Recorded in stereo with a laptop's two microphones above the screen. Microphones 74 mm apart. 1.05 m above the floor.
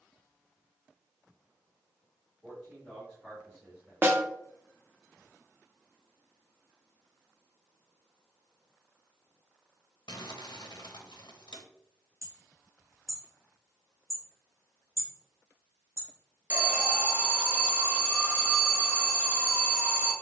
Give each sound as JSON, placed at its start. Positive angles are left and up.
{"t": 2.4, "sound": "a man speaking", "side_deg": 10, "distance_m": 1.9}
{"t": 4.0, "sound": "a snare drum", "side_deg": -30, "distance_m": 0.7}
{"t": 10.1, "sound": "crumpling", "side_deg": 75, "distance_m": 0.8}
{"t": 12.2, "sound": "hammering", "side_deg": -45, "distance_m": 0.8}
{"t": 16.5, "sound": "an alarm", "side_deg": -25, "distance_m": 0.7}